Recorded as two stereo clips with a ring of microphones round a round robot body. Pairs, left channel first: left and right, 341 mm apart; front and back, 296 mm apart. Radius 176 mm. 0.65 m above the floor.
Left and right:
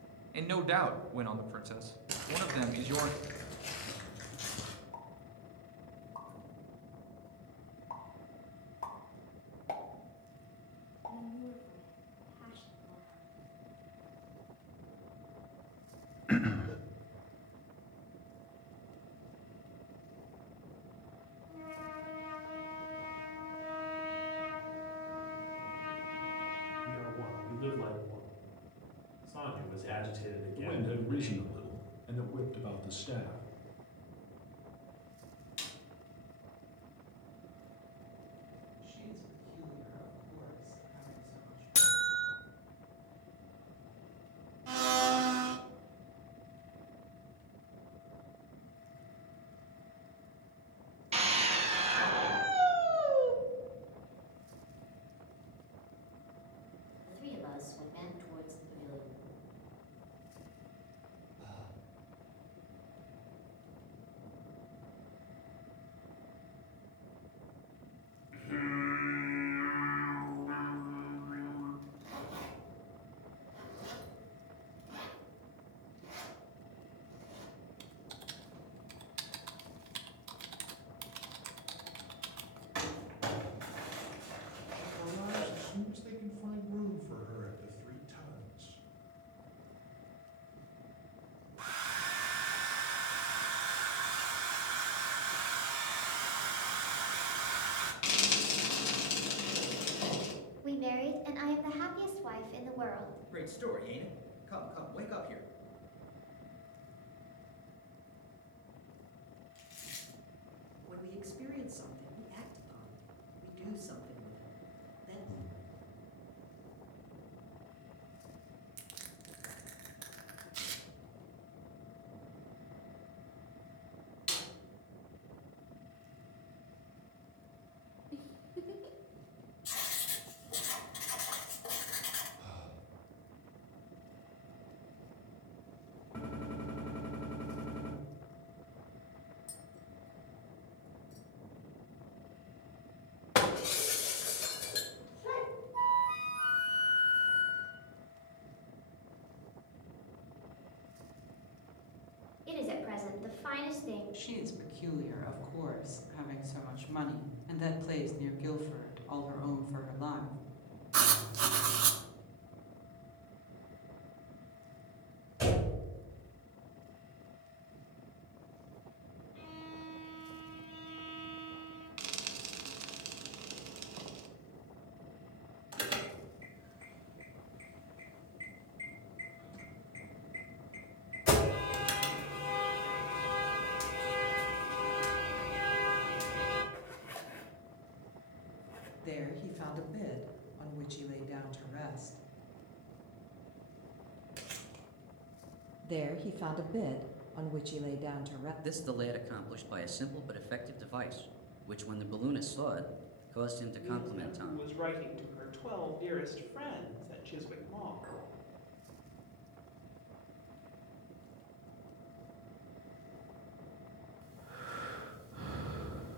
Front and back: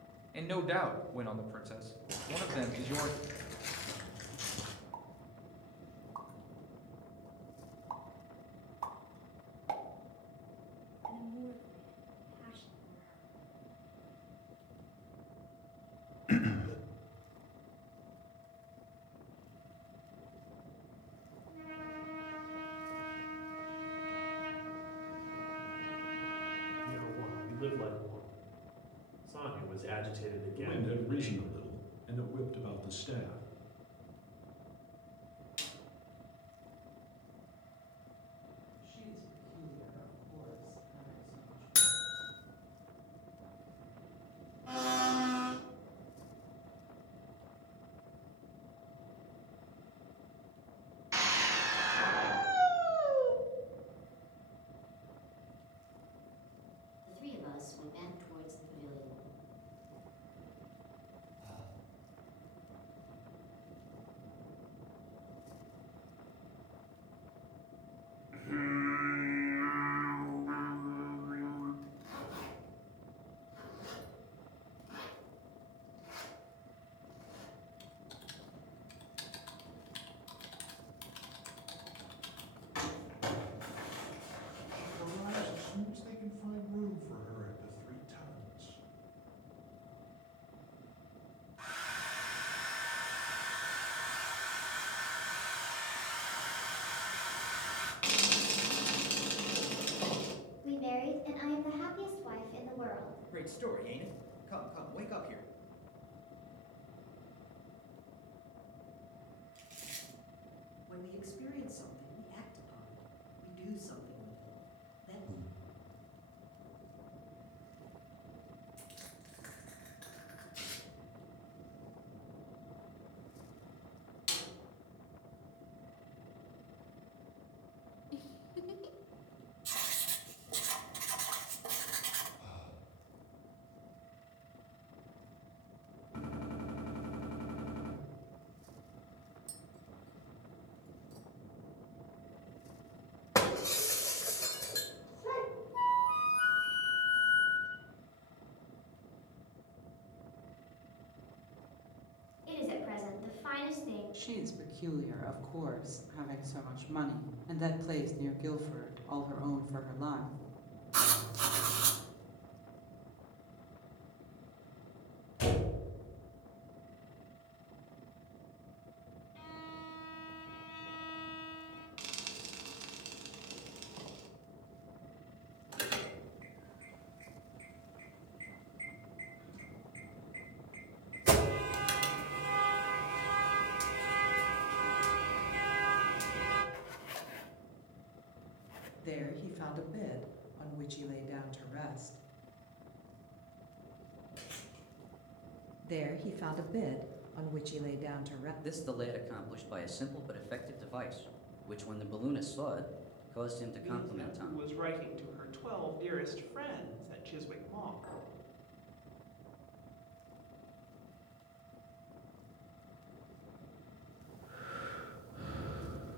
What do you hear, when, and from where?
0.3 s a man speaking: 90° right, 0.7 m
2.1 s footsteps: 120° right, 0.8 m; by 4.7 s 40° left, 1.3 m
4.9 s a pop: 155° left, 1.0 m
11.1 s a woman speaking: 140° left, 3.5 m
16.3 s throat clearing: 10° left, 0.5 m
21.5 s a trumpet: 130° left, 2.5 m
26.8 s a man speaking: 95° left, 2.5 m
30.6 s a man speaking: 20° left, 1.5 m
35.6 s a snare drum: 65° left, 1.9 m
38.8 s a woman speaking: 65° right, 2.5 m
41.8 s a buzzer: 25° left, 1.1 m
44.7 s a blender: 95° right, 0.8 m
51.1 s a scream: 120° right, 1.0 m
57.0 s a woman speaking: 5° left, 3 m
61.4 s breathing: 80° right, 2.5 m
68.3 s singing: 100° left, 1.6 m
71.8 s a zipper: 20° right, 2 m
77.8 s typing on a keyboard: 50° right, 0.7 m
82.8 s crumpling: 45° right, 3 m
84.7 s a man speaking: 135° right, 1.6 m
91.6 s a hair dryer: 85° right, 1.0 m
98.0 s frying: 85° left, 2.5 m
100.6 s a woman speaking: 70° right, 1.3 m
103.3 s a man speaking: 50° left, 1.5 m
109.5 s chewing: 115° left, 2 m
110.9 s a man speaking: 35° right, 1.7 m
115.3 s breathing: 105° left, 0.7 m
118.8 s crushing: 85° right, 1.0 m
120.5 s tearing paper: 65° right, 0.9 m
124.3 s a snare drum: straight ahead, 2.5 m
128.1 s a giggle: 5° left, 0.6 m
129.7 s writing: 145° left, 1.0 m
132.4 s breathing: 40° right, 0.7 m
136.1 s a gunshot: 5° left, 3 m
139.5 s tapping: 150° left, 1.2 m
143.3 s breaking glass: 80° left, 1.0 m
145.7 s a flute: 20° right, 2.0 m
152.5 s a woman speaking: straight ahead, 3 m
154.1 s a woman speaking: 105° left, 1.5 m
160.9 s writing: 140° right, 0.8 m
165.4 s a door slam: 10° right, 3.5 m
169.3 s a violin: 15° left, 1.0 m
172.0 s frying: 135° right, 0.7 m
175.7 s an alarm: 140° right, 1.4 m
181.3 s an alarm: 130° left, 3 m
186.7 s a zipper: 5° left, 0.7 m
189.0 s a woman speaking: 40° left, 1.2 m
194.4 s chewing: 75° right, 1.7 m
195.8 s a woman speaking: 155° right, 0.6 m
198.6 s a man speaking: 90° right, 0.7 m
203.8 s a woman speaking: 160° left, 1.6 m
208.0 s a clink: 25° right, 1.6 m
214.2 s breathing: 115° right, 1.8 m